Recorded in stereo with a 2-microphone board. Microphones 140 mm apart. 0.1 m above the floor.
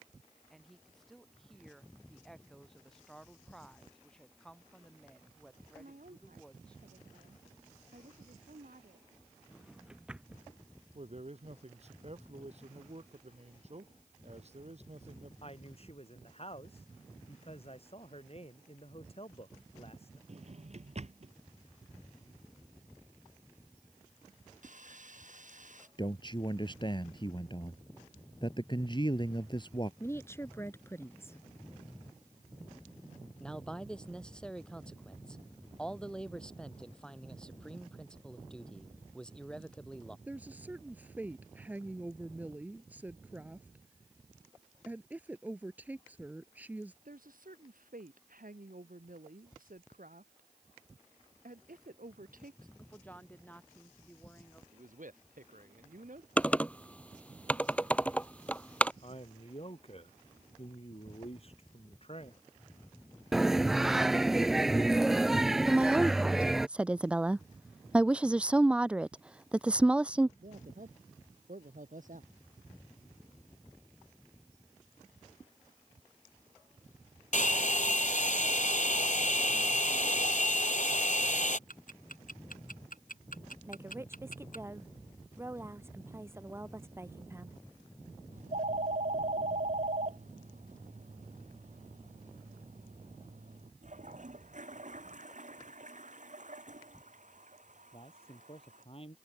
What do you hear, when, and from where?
0.5 s a woman speaking: centre (ahead or behind); by 6.8 s 5° left (ahead or behind)
5.8 s a woman speaking: 80° right
9.5 s a drawer: 5° right (ahead or behind)
10.9 s a man speaking: 50° right (ahead or behind)
15.4 s a woman speaking: 45° left (ahead or behind)
20.3 s a drawer: 55° right (ahead or behind)
24.6 s sawing: 65° right (ahead or behind)
26.0 s a man speaking: 35° left (ahead or behind)
30.0 s a woman speaking: 20° left (ahead or behind)
33.4 s a man speaking: 5° left (ahead or behind)
40.3 s a woman speaking: 10° right (ahead or behind)
47.0 s a woman speaking: 80° right
52.8 s a woman speaking: 10° left (ahead or behind)
54.7 s a man speaking: 70° right (ahead or behind)
56.4 s typing on a keyboard: 10° left (ahead or behind)
59.0 s a man speaking: 45° left (ahead or behind)
63.3 s singing: centre (ahead or behind)
65.7 s a woman speaking: 10° right (ahead or behind)
70.4 s a man speaking: 70° right (ahead or behind)
77.3 s a hair dryer: 65° left (ahead or behind)
81.7 s ticking: 80° left
83.7 s a woman speaking: 20° right (ahead or behind)
88.3 s a phone ringing: 65° right (ahead or behind)
93.8 s a toilet flushing: 65° right (ahead or behind)
97.9 s a man speaking: 45° left (ahead or behind)